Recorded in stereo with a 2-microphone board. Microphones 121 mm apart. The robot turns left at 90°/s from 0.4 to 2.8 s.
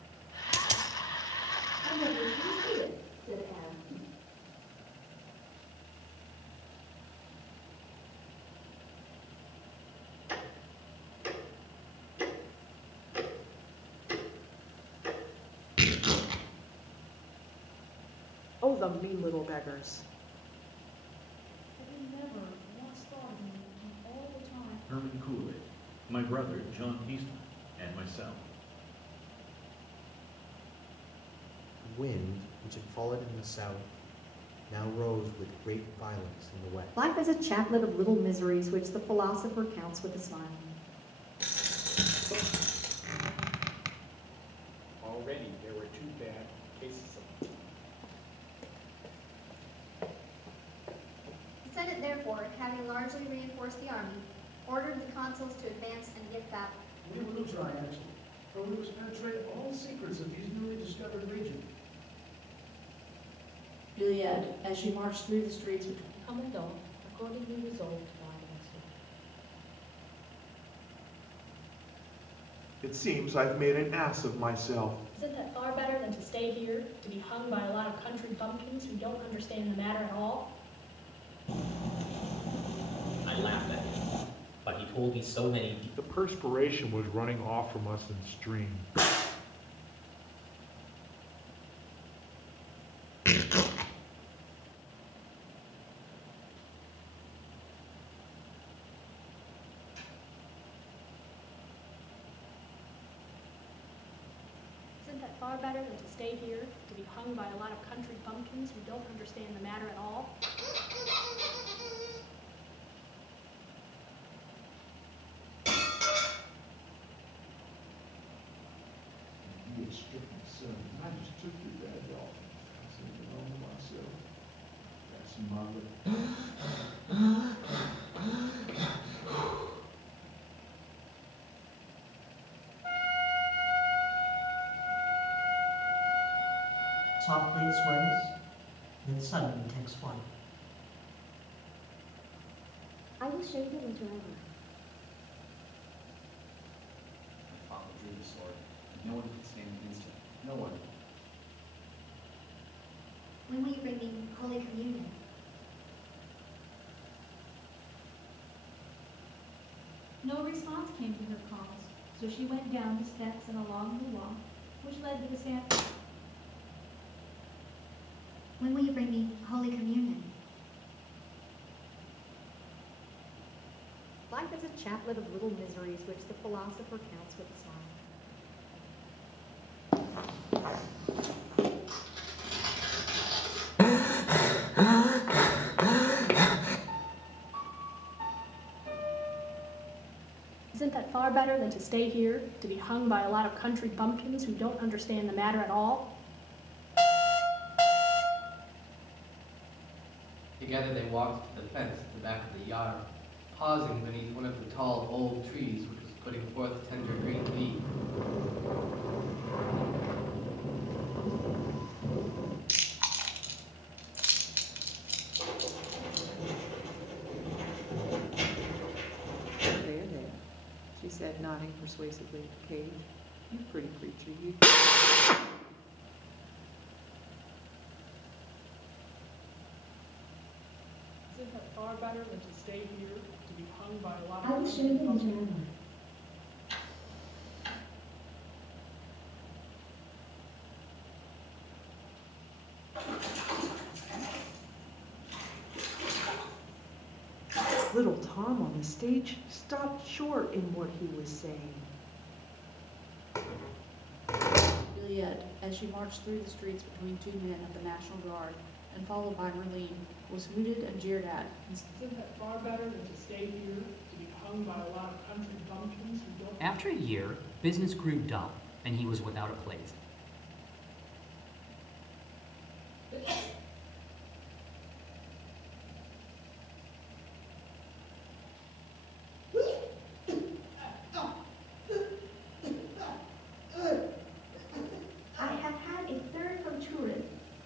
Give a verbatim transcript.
I never even see it, said Adam. Oh, the mean little beggars. They never once thought of me, and all the time. Herman Coolidge, my brother John Eastman, and myself. The wind, which had fallen in the south, now rose with great violence in the west. Life is a chaplet of little miseries which the philosopher counts with a smile. Already there were two bad cases of the tea. The Senate, therefore, having largely reinforced the army, ordered the consuls to advance and give battle. We will try, actually, for we must penetrate all secrets of these newly discovered regions. Juliet, as she marched through the streets between the Commandant, accordingly resolved to guide the vessel. It seems I've made an ass of myself. Isn't that far better than to stay here, to be hung by a lot of country bumpkins who don't understand the matter at all? I laughed at him, but he told me so many... The perspiration was running off from us in streams. Isn't that far better than to stay here, to be hung by a lot of country bumpkins who don't understand the matter at all? You had stripped my son, and I just took your bad dog and fastened it on myself. Fastened my leg. Softly it sways, then suddenly takes flight. I will show you the winter armor. My father drew the sword, but no one could stand against him. No one. When will you bring me Holy Communion? No response came to her calls, so she went down the steps and along the walk, which led to the stand. When will you bring me Holy Communion? Life is a chaplet of little miseries which the philosopher counts with a smile. Isn't that far better than to stay here, to be hung by a lot of country bumpkins who don't understand the matter at all? Together they walked to the fence at the back of the yard, pausing beneath one of the tall old trees which was putting forth tender green leaf. There, there, she said, nodding persuasively at the cage. You pretty creature, you. Isn't that far better than to stay here, to be hung by a lot of... I will show you the winter armor. Little Tom on the stage stopped short in what he was saying. Juliet, as she marched through the streets between two men of the National Guard and followed by Merlin, was hooted and jeered at. Isn't that far better than to stay here, to be hung by a lot of country bumpkins who don't... After a year, business grew dull, and he was without a place.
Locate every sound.
0.5 s a dropped coin: 65° right (ahead or behind), 0.6 m; by 0.9 s 80° right, 0.6 m
1.8 s a woman speaking: 10° right, 5.5 m; by 3.8 s 100° right, 5.5 m
3.9 s a whoosh: 85° right, 6 m
10.3 s ticking: 15° right (ahead or behind), 1.4 m
15.8 s tearing paper: 45° right (ahead or behind), 0.8 m
18.6 s a woman speaking: 25° left (ahead or behind), 0.8 m
21.8 s a woman speaking: 55° left (ahead or behind), 1.7 m
24.9 s a man speaking: 10° right (ahead or behind), 2.5 m
31.8 s a man speaking: 35° left (ahead or behind), 0.9 m
37.0 s a woman speaking: 20° right (ahead or behind), 1.1 m
41.4 s a dropped coin: 15° right (ahead or behind), 1.4 m
43.0 s a squeak: 30° right (ahead or behind), 0.6 m
45.0 s a man speaking: 15° right (ahead or behind), 1.7 m
47.4 s footsteps: 60° left (ahead or behind), 1.2 m; by 52.6 s 40° right (ahead or behind), 3 m
51.6 s a woman speaking: 25° right (ahead or behind), 2.5 m
57.0 s a man speaking: 80° right, 5.5 m
64.0 s a woman speaking: 65° right (ahead or behind), 3 m
66.1 s a woman speaking: 45° right (ahead or behind), 1.7 m
72.8 s a man speaking: 20° right (ahead or behind), 1.2 m
75.2 s a woman speaking: 50° left (ahead or behind), 2.5 m
81.5 s boiling: 70° left (ahead or behind), 1.6 m
83.2 s a man speaking: 45° left (ahead or behind), 2.5 m
86.0 s a man speaking: 15° left (ahead or behind), 0.8 m
89.0 s a crack: 20° left (ahead or behind), 1.7 m
93.2 s tearing paper: 20° left (ahead or behind), 0.6 m
100.0 s a snare drum: 85° right, 5 m
105.0 s a woman speaking: 5° left (ahead or behind), 1.2 m
110.4 s a squeak: 80° right, 1.6 m
115.7 s dishes clattering: 75° right (ahead or behind), 4 m
119.4 s a man speaking: 80° right, 5 m
126.0 s breathing: 50° right (ahead or behind), 3 m
132.8 s a trumpet: 45° right (ahead or behind), 1.5 m
137.2 s a man speaking: 5° left (ahead or behind), 3.5 m
143.2 s a woman speaking: 10° right (ahead or behind), 1.0 m
147.5 s a man speaking: 70° right (ahead or behind), 3 m
153.5 s a woman speaking: 55° right (ahead or behind), 3.5 m
160.2 s a woman speaking: 50° right (ahead or behind), 3 m
165.7 s a gunshot: 35° right (ahead or behind), 0.8 m
168.6 s a woman speaking: 5° right (ahead or behind), 3 m
174.3 s a woman speaking: 10° left (ahead or behind), 1.1 m
179.9 s running footsteps: 35° left (ahead or behind), 0.6 m; by 181.7 s 55° right (ahead or behind), 1.2 m
181.9 s tearing paper: 45° right (ahead or behind), 3 m
183.8 s breathing: 15° left (ahead or behind), 0.7 m
186.9 s a piano: 70° right (ahead or behind), 3 m
190.7 s a woman speaking: 25° right (ahead or behind), 0.8 m
197.0 s an alarm: 10° left (ahead or behind), 3 m
200.6 s a man speaking: 40° right (ahead or behind), 3 m
206.9 s snoring: 25° left (ahead or behind), 1.3 m
212.7 s chewing: 15° right (ahead or behind), 0.9 m
215.4 s writing: 70° right (ahead or behind), 4.5 m
219.8 s a woman speaking: 25° right (ahead or behind), 0.8 m
224.6 s a drill: 10° left (ahead or behind), 0.6 m
231.3 s a woman speaking: 50° right (ahead or behind), 1.8 m
234.4 s a woman speaking: 65° right (ahead or behind), 5.5 m
236.7 s ticking: 60° right (ahead or behind), 1.9 m
242.9 s a splash: 85° right, 2.5 m
247.9 s a woman speaking: centre (ahead or behind), 1.1 m
253.3 s a rattle: 25° left (ahead or behind), 0.6 m
254.9 s a woman speaking: 40° right (ahead or behind), 1.0 m
261.9 s a woman speaking: 80° right, 6 m
266.6 s a man speaking: 5° right (ahead or behind), 1.0 m
273.1 s a sneeze: 70° right (ahead or behind), 4 m
279.5 s a shout: 75° right (ahead or behind), 5.5 m
285.4 s a woman speaking: 70° right (ahead or behind), 4 m